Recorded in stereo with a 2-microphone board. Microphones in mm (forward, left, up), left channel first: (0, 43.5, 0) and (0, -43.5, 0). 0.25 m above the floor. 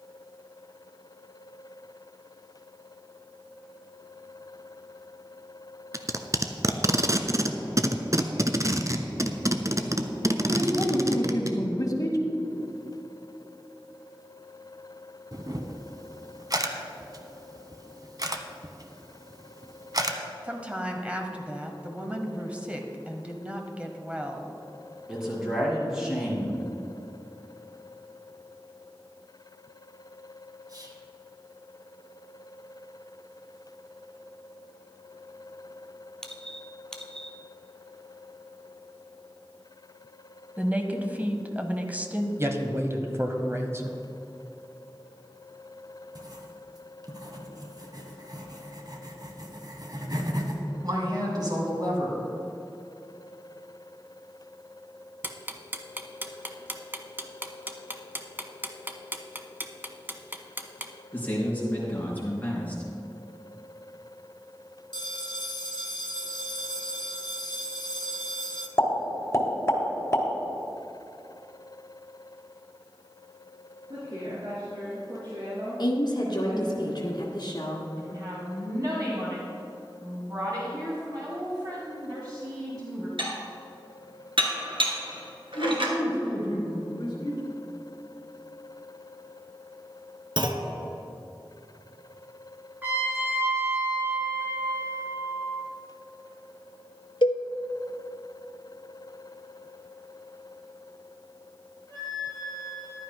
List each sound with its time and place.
5.9 s tape being pulled: 40° right (ahead or behind), 0.7 m
10.5 s a man speaking: 40° left (ahead or behind), 1.3 m
15.3 s a camera shutter: 50° right (ahead or behind), 0.9 m
20.4 s a woman speaking: 15° right (ahead or behind), 1.2 m
25.1 s a man speaking: 5° right (ahead or behind), 4 m
30.7 s whispering: 50° right (ahead or behind), 2 m
36.2 s a squeak: 10° left (ahead or behind), 1.2 m
40.6 s a woman speaking: 20° right (ahead or behind), 1.1 m
42.4 s a man speaking: 30° right (ahead or behind), 1.2 m
46.1 s writing: 50° right (ahead or behind), 1.5 m
50.8 s a woman speaking: 50° right (ahead or behind), 2.5 m
55.2 s ticking: 25° right (ahead or behind), 0.9 m
61.1 s a man speaking: 20° left (ahead or behind), 4.5 m
64.9 s a bell: 55° left (ahead or behind), 1.2 m
68.8 s a pop: 35° left (ahead or behind), 1.6 m
73.9 s a woman speaking: 65° right (ahead or behind), 3 m
75.8 s a woman speaking: 55° left (ahead or behind), 1.5 m
78.0 s a woman speaking: 50° right (ahead or behind), 2.0 m
83.2 s dishes clattering: 75° right (ahead or behind), 2.5 m
85.5 s a man speaking: 55° left (ahead or behind), 3 m
90.4 s a clunk: 60° right (ahead or behind), 1.0 m
92.8 s a trumpet: 20° right (ahead or behind), 2 m
97.2 s a cowbell: 75° left (ahead or behind), 0.9 m
101.9 s a flute: 50° right (ahead or behind), 3 m